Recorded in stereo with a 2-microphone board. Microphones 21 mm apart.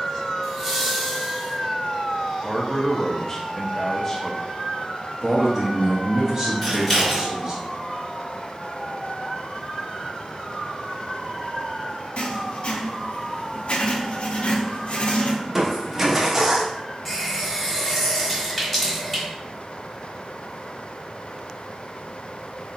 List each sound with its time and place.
0.4 s laughter: 10° right (ahead or behind), 1.4 m; by 1.6 s 30° right (ahead or behind), 1.1 m
2.4 s a man speaking: 15° left (ahead or behind), 0.5 m
5.2 s a man speaking: 20° right (ahead or behind), 0.8 m
6.6 s scissors: centre (ahead or behind), 1.9 m
12.2 s writing: 60° left (ahead or behind), 0.6 m
15.5 s crushing: 15° right (ahead or behind), 0.6 m
17.1 s a running tap: centre (ahead or behind), 1.2 m